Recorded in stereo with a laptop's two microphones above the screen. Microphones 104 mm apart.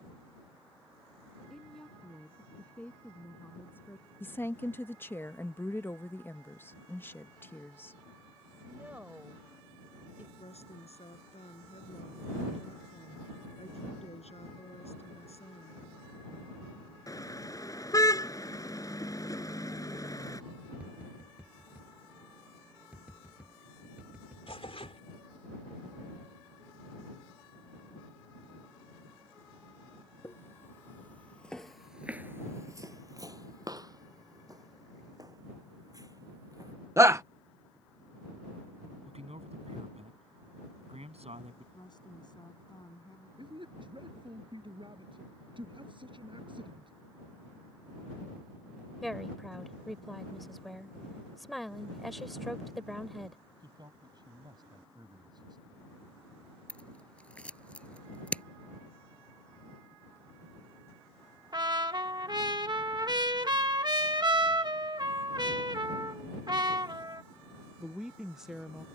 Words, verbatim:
He sank into the chair and brooded over the embers and shed tears. No. It was the Sultan headline a few days after arresting my son. Ah! Looking over the parapet, Graham saw that the Western Sultan had... Isn't it dreadful, Peter Rabbit, to have such an accident? Very proud, replied Missus Ware, smiling as she stroked the brown head. He felt that she must have further assistance. The weeping ceremony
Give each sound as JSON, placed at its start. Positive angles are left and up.
{"t": 1.5, "sound": "a woman speaking", "side_deg": 5}
{"t": 4.2, "sound": "a woman speaking", "side_deg": 20}
{"t": 8.7, "sound": "a woman speaking", "side_deg": -15}
{"t": 10.4, "sound": "a woman speaking", "side_deg": 85}
{"t": 17.1, "sound": "a car horn", "side_deg": 35}
{"t": 20.8, "sound": "tapping", "side_deg": -10}
{"t": 24.5, "sound": "tearing paper", "side_deg": 65}
{"t": 30.2, "sound": "footsteps", "side_deg": 20}
{"t": 37.0, "sound": "a shout", "side_deg": -25}
{"t": 39.0, "sound": "a man speaking", "side_deg": -80}
{"t": 41.7, "sound": "a woman speaking", "side_deg": 45}
{"t": 43.4, "sound": "a man speaking", "side_deg": -50}
{"t": 49.0, "sound": "a woman speaking", "side_deg": 0}
{"t": 53.6, "sound": "a man speaking", "side_deg": -45}
{"t": 56.7, "sound": "scissors", "side_deg": 10}
{"t": 61.5, "sound": "a trumpet", "side_deg": -40}
{"t": 67.8, "sound": "a woman speaking", "side_deg": -5}